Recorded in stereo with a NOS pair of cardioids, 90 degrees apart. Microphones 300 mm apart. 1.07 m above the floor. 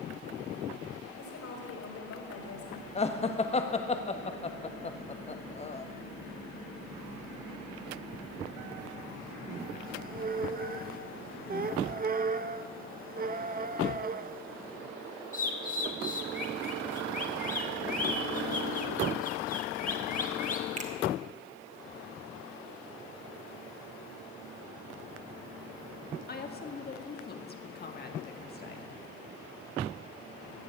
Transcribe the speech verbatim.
I have some little influence from Comrade Dickenstein.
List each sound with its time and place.
1.2 s a woman speaking: 50° left, 4 m
3.0 s laughter: 20° left, 1.5 m
9.9 s a squeak: 30° right, 0.7 m
15.3 s a bird: 25° left, 1.8 m
20.8 s a finger snap: 25° right, 2.5 m
26.3 s a woman speaking: 35° left, 1.8 m